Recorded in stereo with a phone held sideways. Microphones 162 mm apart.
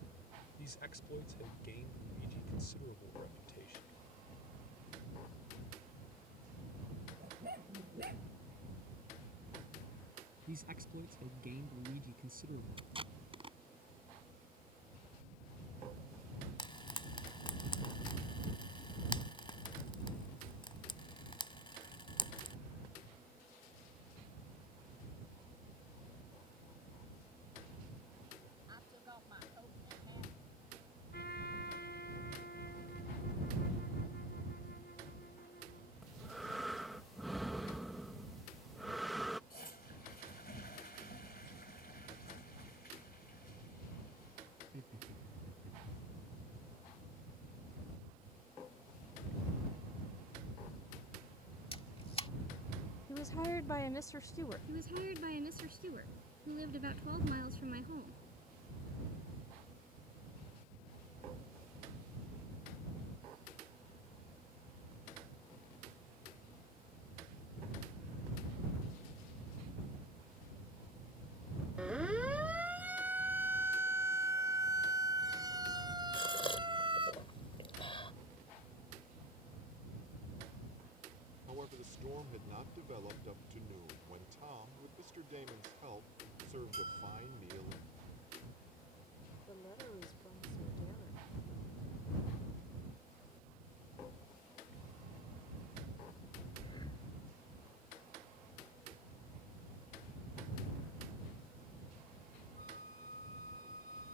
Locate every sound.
0.6 s a man speaking: 85° left
7.2 s a dog barking: 80° right
10.5 s a man speaking: 65° right (ahead or behind)
12.8 s tape being pulled: 35° right (ahead or behind)
16.6 s frying: 30° left (ahead or behind)
28.7 s a woman speaking: 25° right (ahead or behind)
31.1 s a trumpet: 85° left
36.0 s breathing: centre (ahead or behind)
39.5 s a toilet flushing: 75° left (ahead or behind)
44.6 s laughter: 70° right (ahead or behind)
51.7 s a camera shutter: 35° left (ahead or behind)
53.1 s a woman speaking: 20° left (ahead or behind)
54.7 s a woman speaking: 65° right (ahead or behind)
71.8 s a siren: 5° right (ahead or behind); by 77.1 s 30° right (ahead or behind)
76.1 s a gasp: 35° left (ahead or behind)
81.5 s a man speaking: 50° right (ahead or behind)
86.7 s a bell: 75° left (ahead or behind)
89.5 s a woman speaking: 25° left (ahead or behind)
96.6 s breathing: 30° left (ahead or behind)
102.6 s a flute: 80° right